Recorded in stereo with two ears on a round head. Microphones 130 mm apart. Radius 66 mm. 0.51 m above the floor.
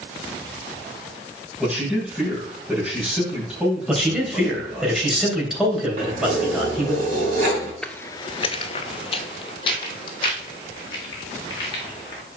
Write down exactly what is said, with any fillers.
But she did fear that if she simply told. But she did fear that if she simply told him that it must be done, he would.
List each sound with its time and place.
1.6 s a man speaking: 5° right (ahead or behind), 3.5 m
3.9 s a man speaking: 5° right (ahead or behind), 3 m
6.0 s keys jangling: 50° right (ahead or behind), 4 m
7.8 s footsteps: 5° left (ahead or behind), 0.6 m; by 12.2 s 35° left (ahead or behind), 3.5 m